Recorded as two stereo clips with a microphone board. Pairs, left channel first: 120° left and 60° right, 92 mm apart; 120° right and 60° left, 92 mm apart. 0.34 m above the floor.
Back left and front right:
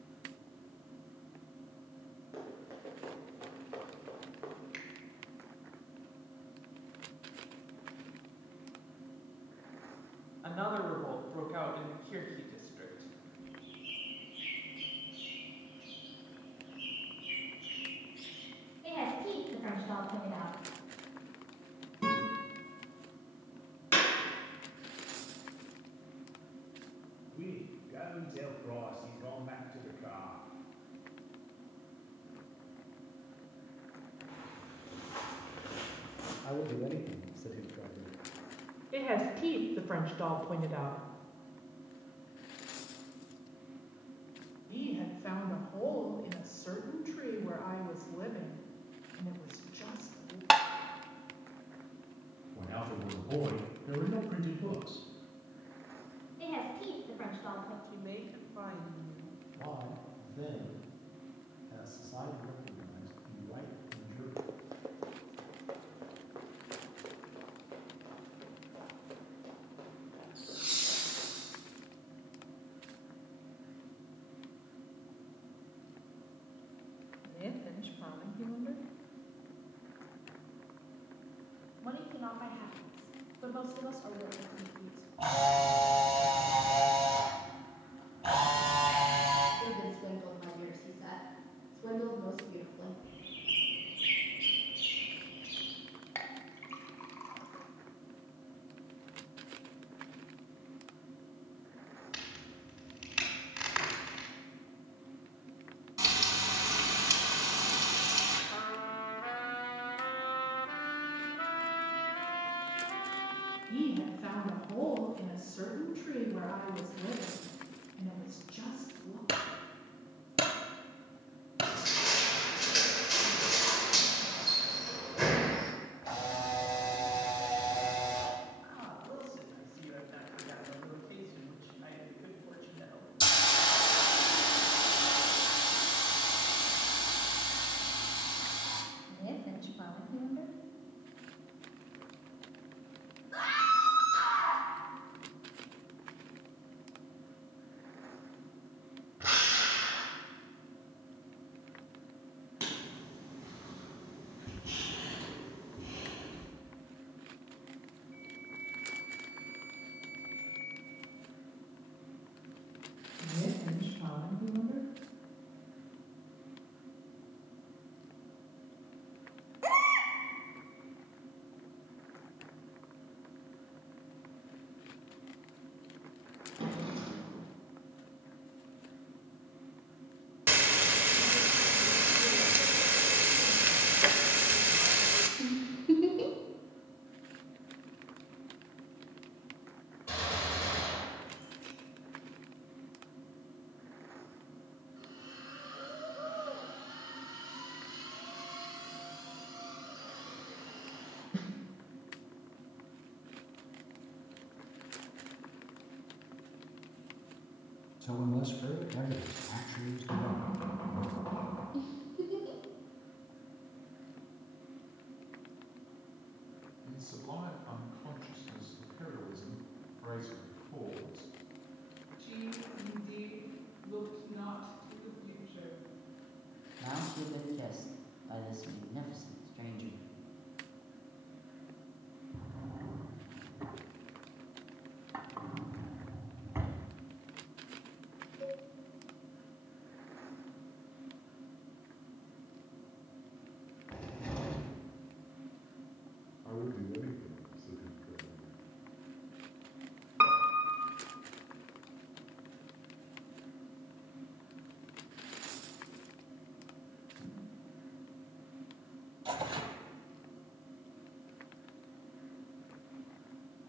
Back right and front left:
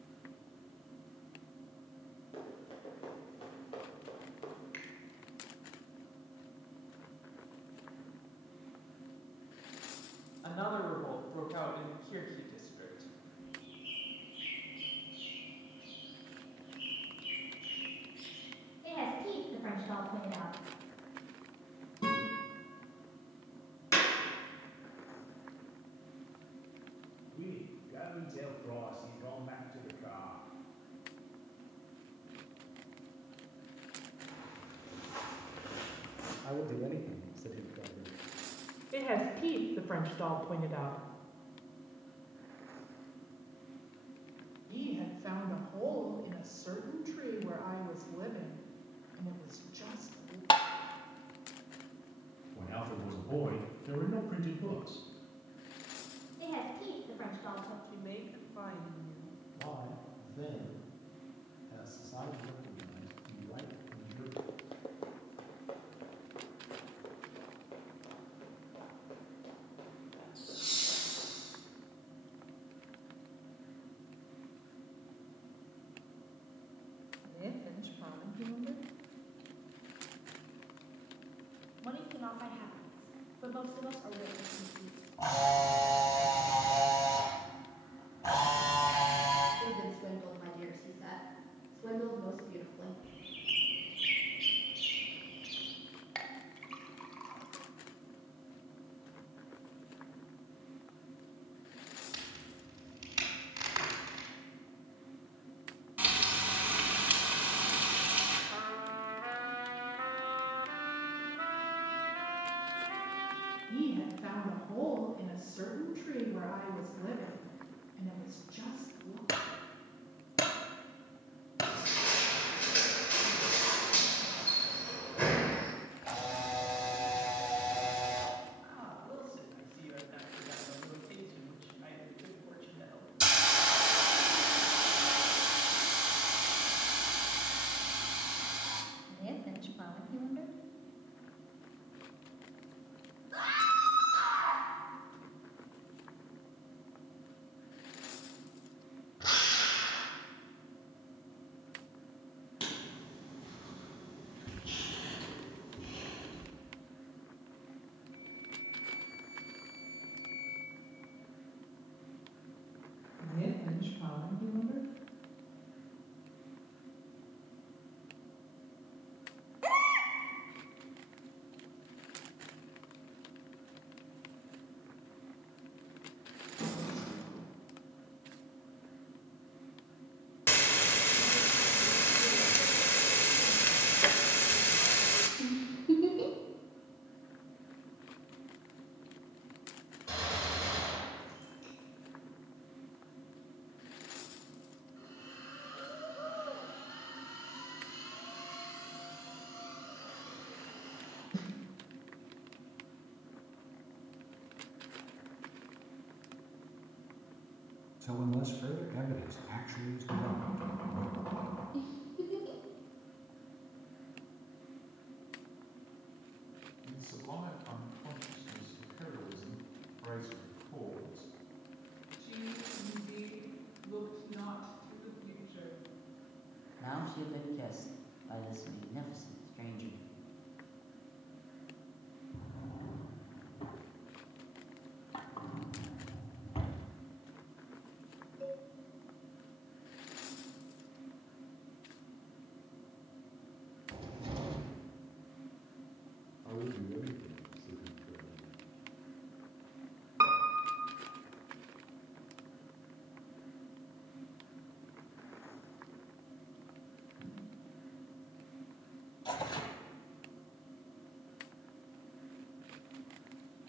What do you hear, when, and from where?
2.3 s running footsteps: 120° right, 4 m; by 4.6 s 130° right, 1.8 m
4.7 s a finger snap: 130° right, 1.0 m
10.4 s a woman speaking: 125° right, 1.5 m
13.4 s a bird: 150° right, 4.5 m
18.8 s a woman speaking: 155° right, 3 m
22.0 s a guitar: 145° right, 3 m
23.9 s a clap: 175° right, 3 m
27.3 s a man speaking: 120° right, 1.3 m
34.3 s footsteps: 170° right, 3.5 m; by 36.3 s 175° left, 1.6 m
36.4 s a man speaking: 95° left, 1.0 m
38.9 s a woman speaking: 100° right, 0.9 m
44.7 s a woman speaking: 80° left, 1.3 m
50.5 s tapping: 150° right, 0.5 m
52.5 s a man speaking: 85° right, 2.0 m
56.4 s a woman speaking: 165° right, 3 m
57.8 s a woman speaking: 85° right, 1.0 m
59.6 s a man speaking: 90° right, 2 m
64.4 s running footsteps: 110° right, 0.5 m
70.3 s laughter: 135° right, 2.5 m
77.2 s a woman speaking: 65° left, 0.9 m
81.8 s a woman speaking: 10° right, 1.4 m
85.2 s a camera shutter: 65° right, 3 m
89.6 s a woman speaking: 170° left, 3.5 m
93.0 s a bird: 155° left, 1.6 m
96.2 s a clink: 165° left, 0.7 m
102.1 s a crack: 20° left, 1.7 m
106.0 s frying: 10° right, 1.2 m
108.5 s a trumpet: 100° left, 0.7 m
113.7 s a woman speaking: 160° right, 4.5 m
119.3 s a clunk: 65° right, 1.1 m
121.6 s crushing: 145° right, 1.5 m
126.0 s a camera shutter: 170° left, 4 m
128.6 s a man speaking: 15° right, 1.6 m
133.2 s a hiss: 140° left, 1.2 m
139.1 s a woman speaking: 160° left, 1.5 m
143.3 s a scream: 75° left, 1.1 m
149.2 s a drill: 115° right, 1.4 m
152.6 s writing: 115° right, 2.5 m
158.1 s a flute: 135° right, 1.4 m
163.2 s a woman speaking: 70° right, 2.5 m
169.6 s a baby crying: 10° right, 0.7 m
176.6 s a drawer: 70° right, 2 m
180.5 s frying: 95° right, 0.5 m
185.4 s a giggle: 145° right, 1.8 m
190.1 s a gunshot: 175° right, 4.5 m
195.0 s a splash: 75° right, 1.2 m
201.3 s a snare drum: 165° right, 1.6 m
208.0 s a man speaking: 115° left, 1.5 m
210.1 s knocking: straight behind, 3.5 m
211.7 s a giggle: 95° right, 3 m
216.8 s a man speaking: 50° right, 2.5 m
222.2 s a woman speaking: 70° right, 4 m
226.8 s a man speaking: 70° right, 1.6 m
232.3 s a drawer: 125° right, 0.5 m
238.4 s a cowbell: 165° left, 1.5 m
243.9 s a cupboard door: 45° left, 0.8 m
246.4 s a man speaking: 90° left, 1.4 m
250.2 s a piano: 10° left, 1.1 m
257.2 s a thud: 25° left, 1.7 m
259.2 s tearing paper: 90° right, 0.6 m